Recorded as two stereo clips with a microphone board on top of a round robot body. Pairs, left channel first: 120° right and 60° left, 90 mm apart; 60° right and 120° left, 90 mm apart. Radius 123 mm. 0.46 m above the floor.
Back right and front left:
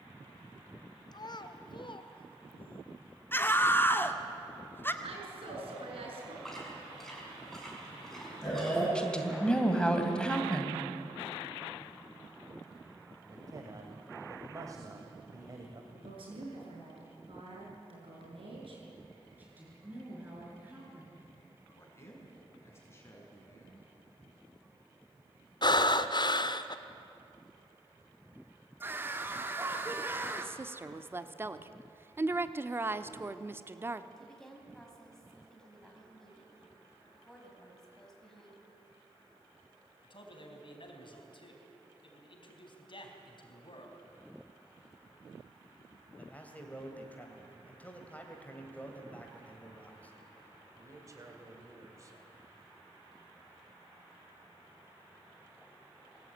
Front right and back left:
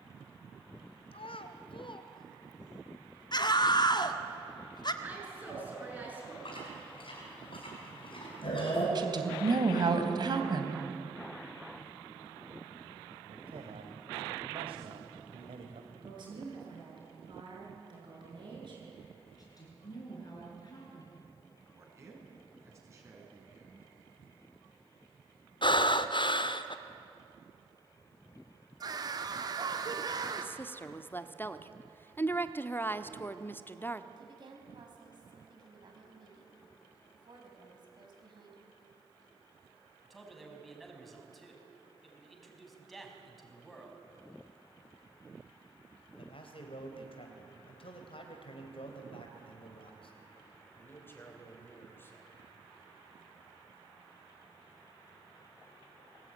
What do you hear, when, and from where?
1.1 s a child speaking: 75° right, 1.7 m; by 2.8 s 110° right, 1.3 m
3.3 s a scream: 60° right, 1.9 m
5.0 s a woman speaking: 50° left, 6.5 m
6.5 s chewing: 35° right, 6 m
8.9 s a woman speaking: 160° left, 3 m
13.3 s a man speaking: 115° left, 2.5 m
15.9 s a woman speaking: 85° left, 7.5 m
19.4 s a woman speaking: 10° right, 8 m
21.7 s a man speaking: straight behind, 6 m
25.6 s breathing: 85° right, 1.0 m
28.8 s a scream: 120° left, 1.4 m
30.4 s a woman speaking: 5° left, 1.2 m
34.1 s a woman speaking: 155° left, 5 m
40.0 s a man speaking: 150° right, 4.5 m
46.2 s a man speaking: 45° right, 2.5 m
50.8 s a man speaking: 5° left, 3.5 m